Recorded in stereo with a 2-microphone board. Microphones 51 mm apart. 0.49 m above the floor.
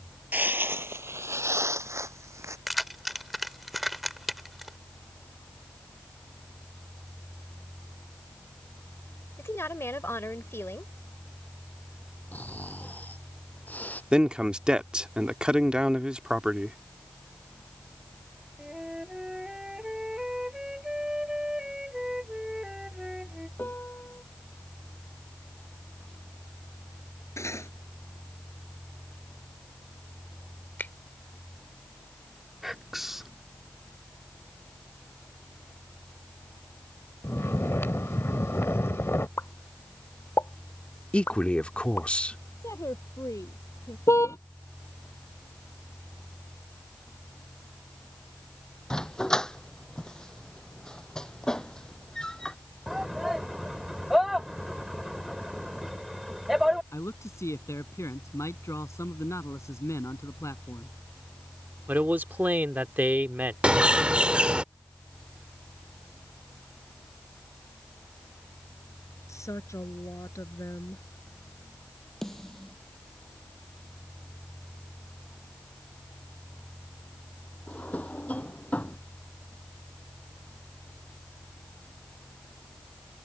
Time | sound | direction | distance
0.3 | footsteps | 35° right (ahead or behind) | ?
2.7 | keys jangling | centre (ahead or behind) | ?
9.4 | a woman speaking | 60° left (ahead or behind) | ?
12.3 | snoring | 30° left (ahead or behind) | ?
14.1 | a man speaking | 15° right (ahead or behind) | ?
18.6 | a flute | 10° right (ahead or behind) | ?
23.6 | a piano | 40° left (ahead or behind) | ?
27.4 | cutlery clinking | 70° left (ahead or behind) | ?
30.8 | a finger snap | 40° left (ahead or behind) | ?
32.6 | whispering | 5° right (ahead or behind) | ?
37.2 | snoring | 60° left (ahead or behind) | ?
39.4 | a pop | 55° left (ahead or behind) | ?
41.1 | a man speaking | 25° left (ahead or behind) | ?
42.6 | a woman speaking | 85° left | ?
44.1 | a car horn | 70° left (ahead or behind) | ?
48.9 | a dog barking | 10° left (ahead or behind) | ?
52.9 | a shout | 5° right (ahead or behind) | ?
56.9 | a man speaking | 75° left (ahead or behind) | ?
61.9 | a man speaking | 35° right (ahead or behind) | ?
63.6 | a bird | 25° right (ahead or behind) | ?
69.3 | a woman speaking | 80° left | ?
72.2 | a snare drum | 5° left (ahead or behind) | ?
77.7 | a drawer | 30° left (ahead or behind) | ?